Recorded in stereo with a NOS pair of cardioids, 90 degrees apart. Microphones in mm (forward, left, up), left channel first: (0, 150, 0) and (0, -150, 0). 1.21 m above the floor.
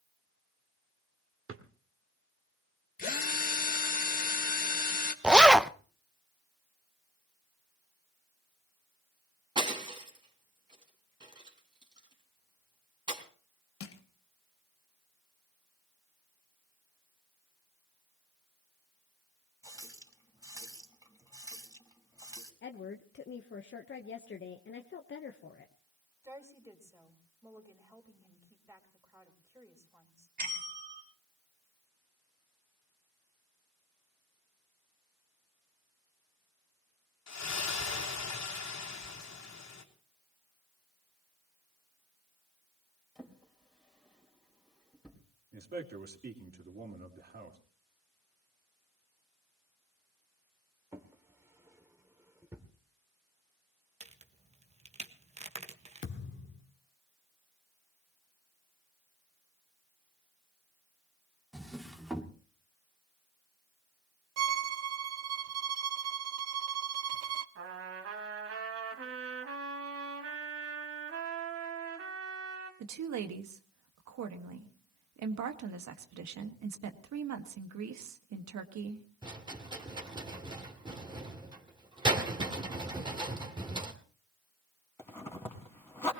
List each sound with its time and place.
1.5 s a drawer: 50° right, 2 m
3.0 s a drill: 30° left, 1.7 m
5.2 s a zipper: 5° right, 0.5 m
9.6 s breaking glass: 15° right, 3.5 m
13.8 s crushing: 50° left, 1.5 m
19.6 s a running tap: 10° right, 4.5 m
22.6 s a woman speaking: 40° left, 1.1 m
26.2 s a woman speaking: 10° right, 4 m
30.4 s a bell: 30° right, 3.5 m
37.3 s a splash: 65° left, 3 m
43.1 s a drawer: straight ahead, 4 m
45.5 s a man speaking: 30° right, 3.5 m
50.9 s a drawer: 10° right, 2.5 m
54.0 s a crack: 20° right, 1.5 m
56.0 s a thud: 40° left, 1.8 m
61.5 s a drawer: straight ahead, 1.9 m
64.4 s a violin: 60° right, 0.8 m
67.5 s a trumpet: 55° right, 2.5 m
72.8 s a woman speaking: 65° right, 1.8 m
79.2 s a rattle: 15° right, 2.5 m
85.0 s a zipper: 10° left, 3.5 m